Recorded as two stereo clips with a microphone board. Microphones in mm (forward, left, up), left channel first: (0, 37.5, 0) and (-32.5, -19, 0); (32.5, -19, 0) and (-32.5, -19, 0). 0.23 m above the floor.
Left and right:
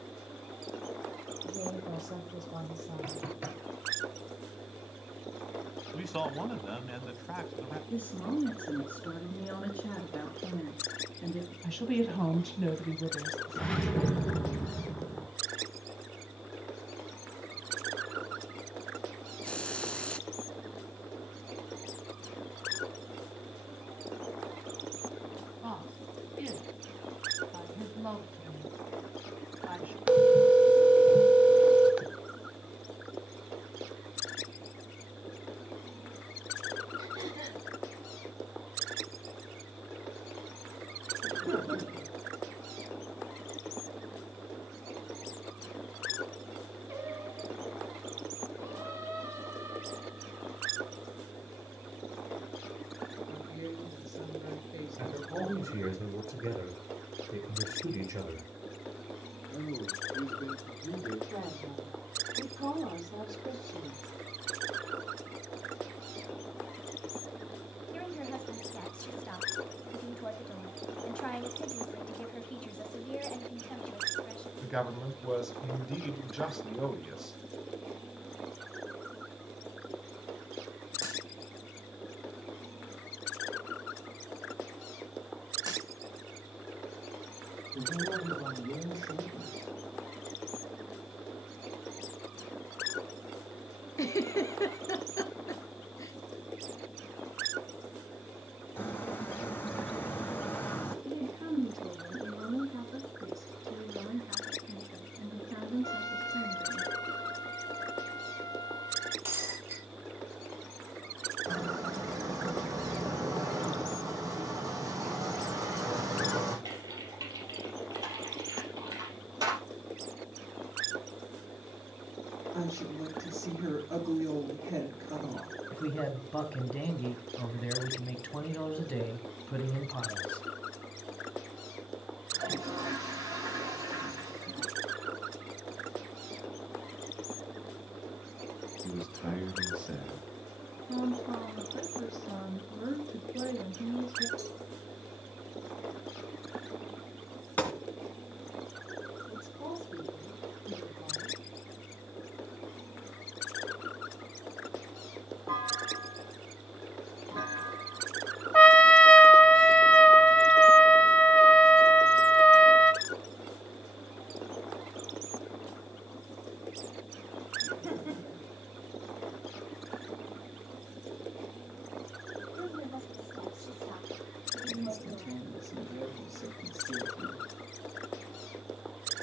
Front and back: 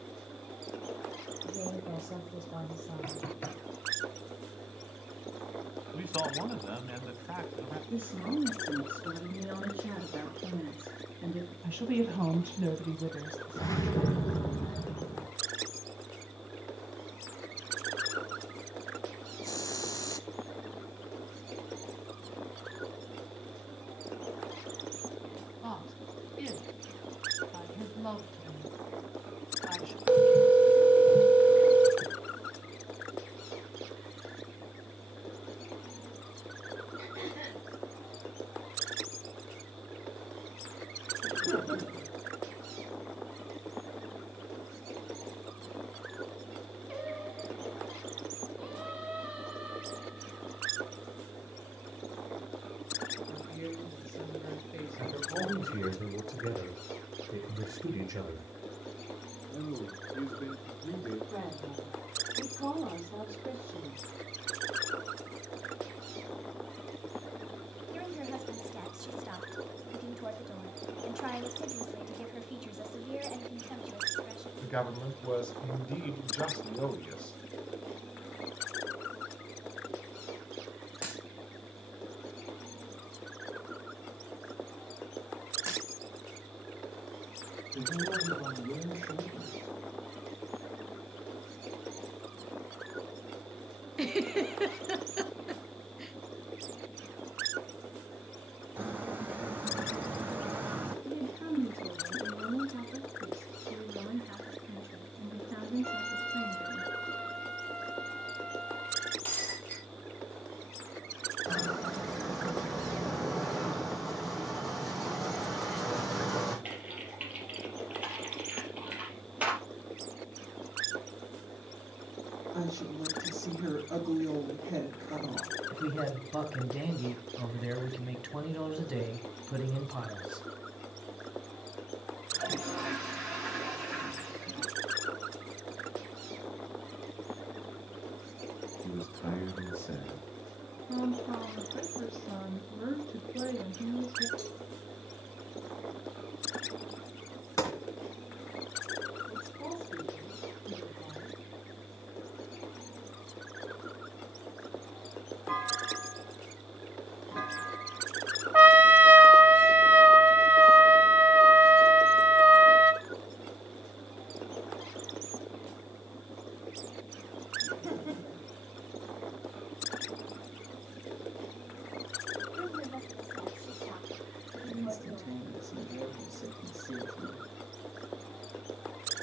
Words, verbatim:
Gave ourselves responded silently. We saw one of them and the tracks of the rat. This moment seemed startlingly on a chat about plans, and if I shall be at home to know that he withers. But if by his love to me, I shall. After all these years they were together, they understood each other. Oh, you've been secluded. Grandfather, we call ourselves Christians. Hearing her husband's steps, she stopped, looking toward the door, and trying assiduously to give her features a severe and contemptuous expression. The government was indeed justly odious. The world is on your shoulders. He had come, he told them, a Roman Catholic priest to a Roman Catholic country, and had found himself a stranger in I should like to see her ugly old head cut off. If we had Buck and Dandy over there, we can make twenty dollars a day putting in piles. He was tired and sad. Tom Tom, the piper's son, learned to play when he was young. It's Paul speaking, he replied. Hearing her husband's steps, she stopped, looking toward the door. Instantaneous and dreadful sickness seized me.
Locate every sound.
1.4 s a woman speaking: 110° right, 8 m
3.0 s knocking: 60° right, 3 m
5.9 s a man speaking: 155° left, 1.1 m
7.9 s a woman speaking: 125° left, 3.5 m
11.6 s a woman speaking: 140° left, 1.4 m
13.6 s a whoosh: 15° right, 2.5 m
19.4 s a hiss: 10° right, 0.8 m
25.6 s a woman speaking: 80° right, 1.7 m
30.1 s a phone ringing: 160° right, 0.6 m
37.0 s throat clearing: 120° right, 6.5 m
41.2 s laughter: 115° right, 2.5 m
46.9 s singing: 115° right, 2 m
53.3 s a woman speaking: 130° right, 4.5 m
55.0 s a man speaking: 150° right, 4 m
59.5 s a man speaking: 50° left, 2.5 m
61.3 s a woman speaking: 115° right, 9.5 m
67.9 s a woman speaking: 115° left, 1.7 m
74.6 s a man speaking: 45° right, 1.4 m
81.0 s a dropped coin: 110° right, 6.5 m
85.7 s a dropped coin: 130° right, 5 m
87.7 s a man speaking: 125° right, 5.5 m
94.0 s a giggle: 95° left, 0.9 m
98.8 s a squeak: 120° left, 1.7 m
101.0 s a woman speaking: 135° right, 2.5 m
105.8 s a trumpet: 70° left, 1.0 m
109.2 s breaking glass: 65° right, 4 m
111.5 s a squeak: 90° right, 4.5 m
116.7 s typing on a keyboard: 110° right, 4.5 m
122.5 s a woman speaking: 150° right, 3.5 m
125.7 s a man speaking: 120° left, 2.0 m
132.3 s a toilet flushing: 100° right, 9.5 m
138.8 s a man speaking: 55° right, 3 m
140.9 s a woman speaking: 140° right, 4 m
144.4 s a cowbell: 100° right, 5.5 m
147.6 s a gunshot: 5° left, 2.5 m
149.3 s a woman speaking: 125° right, 7.5 m
155.5 s a clunk: 95° right, 6.5 m
158.5 s a trumpet: 125° left, 0.8 m
167.6 s laughter: 165° right, 2.5 m
172.5 s a woman speaking: 110° right, 8 m
174.7 s a man speaking: 150° right, 3.5 m